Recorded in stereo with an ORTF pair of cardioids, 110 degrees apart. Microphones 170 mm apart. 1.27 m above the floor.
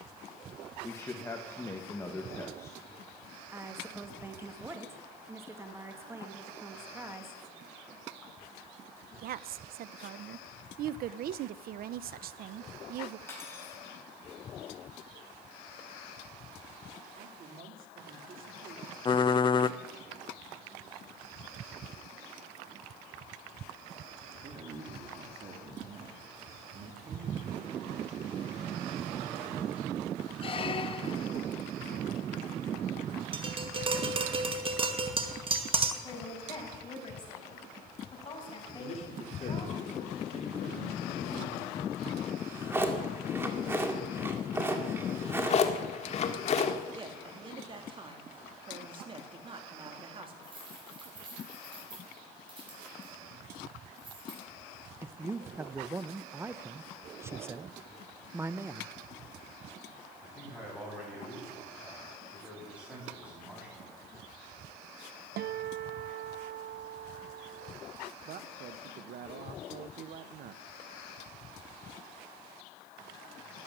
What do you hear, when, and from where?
0.8 s a man speaking: 15° left, 1.7 m
3.5 s a woman speaking: 15° right, 2 m
9.2 s a woman speaking: 60° right, 0.6 m
13.3 s cutlery clinking: 15° left, 4.5 m
17.1 s a woman speaking: 55° right, 2.5 m
19.1 s typing on a keyboard: 25° left, 0.6 m
24.4 s a man speaking: 35° right, 2.5 m
30.4 s a squeak: 30° left, 0.7 m
33.3 s tapping: 30° right, 1.9 m
36.0 s a woman speaking: 25° left, 6 m
38.7 s a man speaking: 40° left, 4 m
42.3 s a drawer: 15° right, 2.0 m
45.1 s a drawer: 40° left, 1.7 m
47.0 s a man speaking: 30° right, 3 m
50.4 s keys jangling: 30° right, 8 m
55.0 s a man speaking: 15° right, 0.6 m
60.2 s a man speaking: 5° right, 10 m
65.4 s a guitar: 70° right, 0.6 m
68.3 s a man speaking: 60° right, 0.8 m